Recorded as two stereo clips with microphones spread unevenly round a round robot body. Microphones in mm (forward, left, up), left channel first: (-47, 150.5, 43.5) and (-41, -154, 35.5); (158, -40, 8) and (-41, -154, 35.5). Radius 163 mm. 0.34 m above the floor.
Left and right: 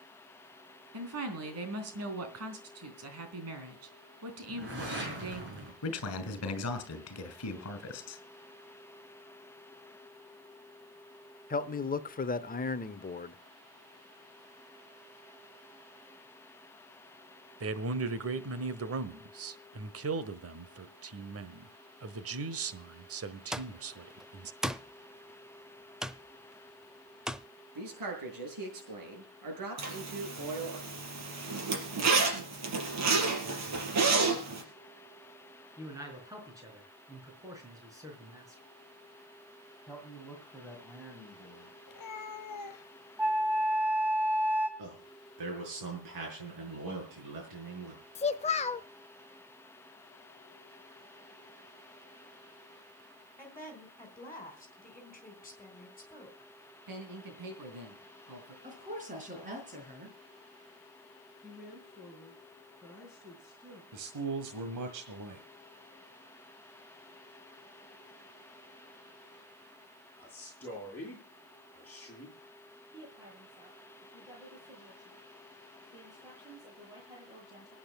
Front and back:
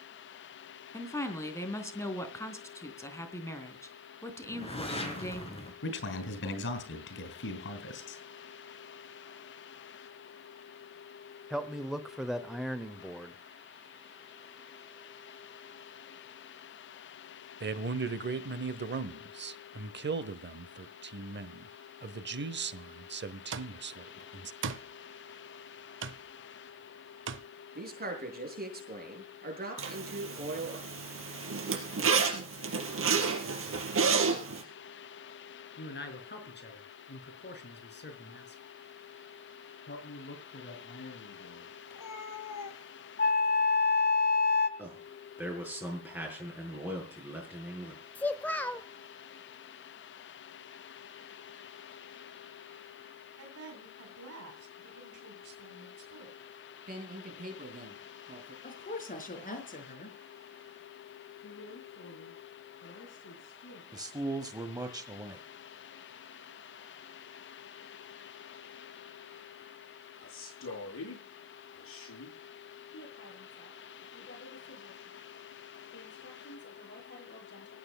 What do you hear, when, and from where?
0.9 s a woman speaking: 45° right, 3.5 m
4.4 s a whoosh: 35° right, 5.5 m
5.8 s a man speaking: 55° left, 3 m
11.5 s a man speaking: 110° left, 0.9 m
17.6 s a man speaking: 115° right, 1.4 m
23.5 s an alarm clock: 175° right, 0.8 m
27.8 s a man speaking: 100° right, 7 m
29.8 s a zipper: 125° right, 4 m
35.8 s a man speaking: 10° right, 4.5 m
39.9 s a man speaking: straight ahead, 3.5 m
41.9 s a cat meowing: 50° left, 2.5 m
43.2 s a flute: 5° right, 1.6 m
44.8 s a man speaking: 65° right, 6.5 m
48.1 s a child speaking: 75° left, 0.6 m
53.4 s a woman speaking: 175° left, 3.5 m
56.9 s a man speaking: 100° right, 5 m
58.6 s a woman speaking: 20° right, 5 m
61.4 s a woman speaking: straight ahead, 3.5 m
63.9 s a man speaking: 75° right, 1.8 m
70.2 s a man speaking: 5° left, 9.5 m
72.9 s a woman speaking: 10° right, 9.5 m